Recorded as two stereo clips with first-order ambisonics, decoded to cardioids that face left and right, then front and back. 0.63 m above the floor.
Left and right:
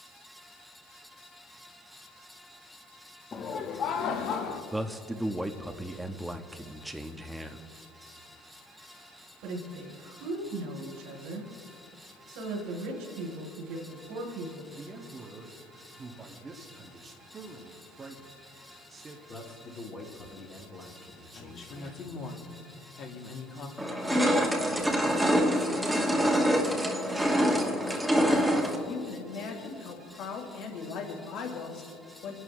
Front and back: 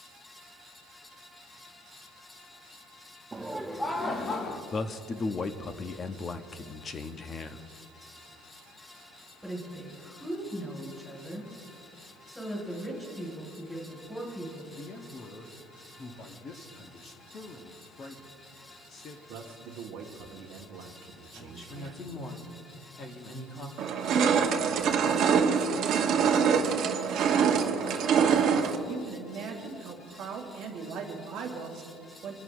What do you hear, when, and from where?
3.3 s laughter: 120° left, 0.6 m; by 4.6 s 55° left, 1.0 m
4.7 s a man speaking: 15° right, 0.5 m
9.4 s a woman speaking: 85° right, 3.5 m
14.7 s a man speaking: 35° right, 1.1 m
19.3 s a man speaking: 150° left, 1.4 m
21.4 s a woman speaking: 55° left, 1.4 m
23.8 s crushing: 170° right, 1.1 m
28.9 s a woman speaking: 125° left, 2.5 m